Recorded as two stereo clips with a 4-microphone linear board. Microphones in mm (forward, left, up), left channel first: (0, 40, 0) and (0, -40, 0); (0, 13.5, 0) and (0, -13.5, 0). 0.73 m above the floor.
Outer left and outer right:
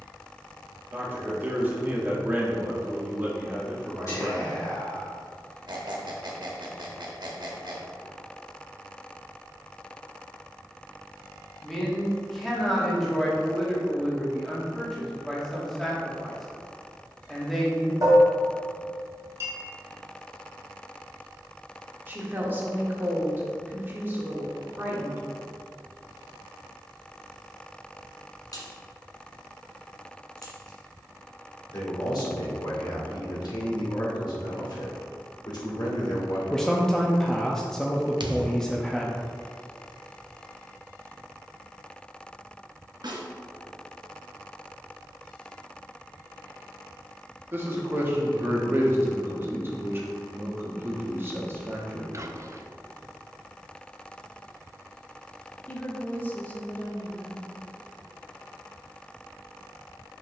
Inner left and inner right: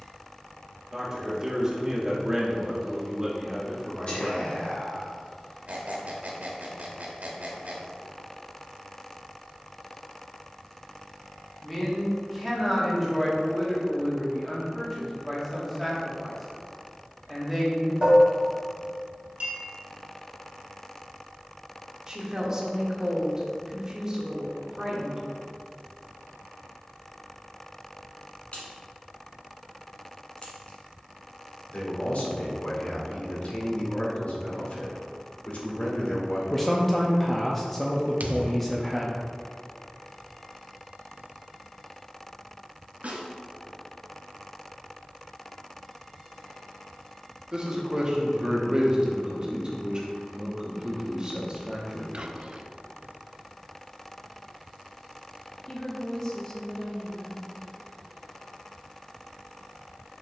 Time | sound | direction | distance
0.9 | a man speaking | 25° right (ahead or behind) | 1.6 m
4.1 | whispering | 45° left (ahead or behind) | 1.4 m
5.7 | a squeak | 65° right (ahead or behind) | 1.1 m
11.6 | a man speaking | centre (ahead or behind) | 1.7 m
18.0 | dishes clattering | 45° right (ahead or behind) | 1.7 m
19.4 | a clink | 40° right (ahead or behind) | 2 m
22.1 | a woman speaking | 25° right (ahead or behind) | 1.4 m
28.5 | a crack | 50° left (ahead or behind) | 1.5 m
31.7 | a man speaking | 60° left (ahead or behind) | 1.9 m
36.5 | a man speaking | 5° left (ahead or behind) | 0.5 m
38.2 | a thud | 70° right (ahead or behind) | 0.5 m
43.0 | a snare drum | 65° right (ahead or behind) | 1.5 m
47.5 | a man speaking | 30° right (ahead or behind) | 1.2 m
52.1 | whispering | 40° right (ahead or behind) | 0.6 m
55.7 | a woman speaking | 25° left (ahead or behind) | 1.1 m